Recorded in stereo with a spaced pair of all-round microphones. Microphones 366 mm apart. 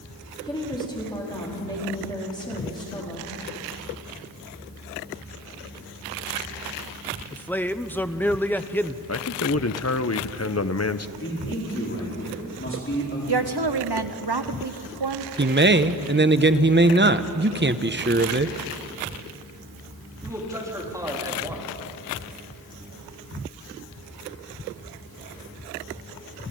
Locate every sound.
0.5 s a woman speaking: 10° left (ahead or behind), 4 m
7.3 s a man speaking: 5° left (ahead or behind), 0.7 m
9.1 s a man speaking: 40° left (ahead or behind), 0.7 m
11.2 s a man speaking: 30° left (ahead or behind), 4.5 m
13.3 s a woman speaking: 80° right, 0.9 m
15.4 s a man speaking: 30° right (ahead or behind), 0.7 m
20.2 s a man speaking: 10° right (ahead or behind), 3.5 m